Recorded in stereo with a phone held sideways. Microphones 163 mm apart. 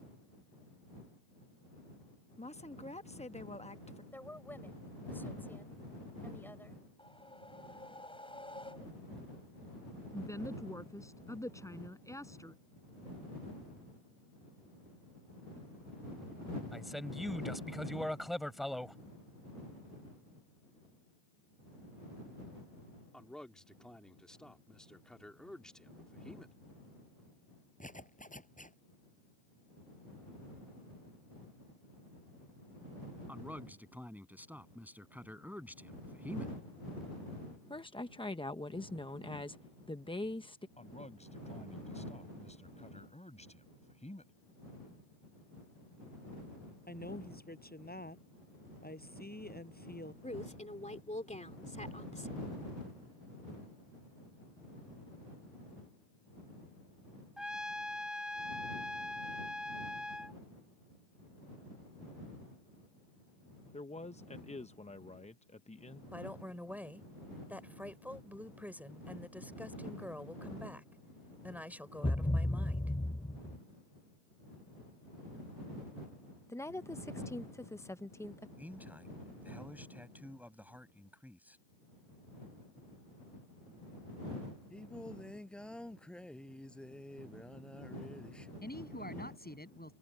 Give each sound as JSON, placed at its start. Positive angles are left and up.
{"t": 2.4, "sound": "a woman speaking", "side_deg": 40}
{"t": 4.1, "sound": "a woman speaking", "side_deg": 10}
{"t": 7.0, "sound": "a whoosh", "side_deg": 35}
{"t": 10.1, "sound": "a woman speaking", "side_deg": 20}
{"t": 16.7, "sound": "a man speaking", "side_deg": 0}
{"t": 23.1, "sound": "a man speaking", "side_deg": 5}
{"t": 27.8, "sound": "a zipper", "side_deg": 55}
{"t": 33.3, "sound": "a man speaking", "side_deg": -10}
{"t": 37.7, "sound": "a woman speaking", "side_deg": 30}
{"t": 40.8, "sound": "a man speaking", "side_deg": 45}
{"t": 46.9, "sound": "a woman speaking", "side_deg": 70}
{"t": 50.2, "sound": "a woman speaking", "side_deg": 45}
{"t": 57.4, "sound": "a trumpet", "side_deg": -5}
{"t": 63.7, "sound": "a man speaking", "side_deg": 45}
{"t": 66.1, "sound": "a woman speaking", "side_deg": -10}
{"t": 72.0, "sound": "a thud", "side_deg": 35}
{"t": 76.5, "sound": "a woman speaking", "side_deg": 15}
{"t": 78.6, "sound": "a man speaking", "side_deg": -10}
{"t": 84.7, "sound": "singing", "side_deg": 5}
{"t": 88.6, "sound": "a woman speaking", "side_deg": 75}